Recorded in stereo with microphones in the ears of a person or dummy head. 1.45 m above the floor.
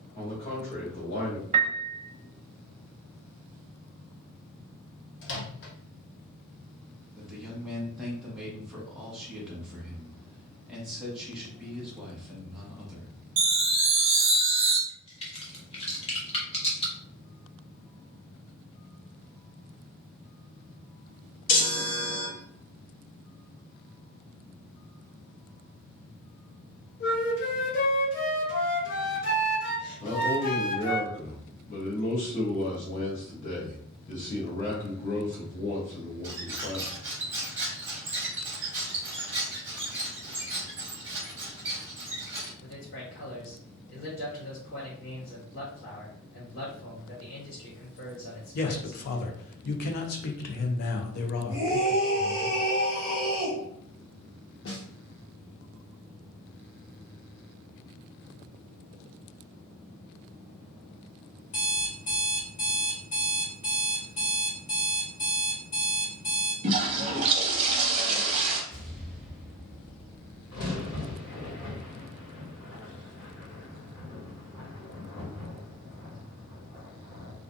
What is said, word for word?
On the contrary, the line of But the young man thanked the maiden for all she had done for him, and said she should be his wife and none other. Civilized lands today is seeing a rapid growth of warmth in the working class. With its bright colors, it lived up to those poetic names of blood flower and blood foam that the industry confers on its Yes, place. But Father, you cannot speak to him now. They rob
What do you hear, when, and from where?
0.1 s a man speaking: 15° left (ahead or behind), 1.2 m; by 1.4 s 60° left (ahead or behind), 1.1 m
1.5 s a piano: 40° right (ahead or behind), 0.6 m
5.2 s a microwave: 60° left (ahead or behind), 0.8 m
7.2 s a man speaking: 5° right (ahead or behind), 0.9 m
13.4 s a chime: 65° right (ahead or behind), 0.6 m
14.9 s a crack: 30° left (ahead or behind), 0.5 m
21.5 s a chime: 65° left (ahead or behind), 1.0 m
27.0 s a flute: 70° left (ahead or behind), 0.8 m
30.0 s a man speaking: 40° left (ahead or behind), 0.9 m
36.2 s a squeak: 10° right (ahead or behind), 0.8 m
42.6 s a man speaking: 65° left (ahead or behind), 1.1 m
48.5 s a man speaking: 55° left (ahead or behind), 0.6 m
51.5 s a scream: 30° left (ahead or behind), 1.5 m
54.6 s a snare drum: 70° left (ahead or behind), 1.6 m
61.5 s an alarm clock: 35° left (ahead or behind), 1.6 m
66.6 s a toilet flushing: 30° right (ahead or behind), 0.6 m
68.7 s an explosion: centre (ahead or behind), 0.6 m
70.5 s a crack: 45° left (ahead or behind), 1.6 m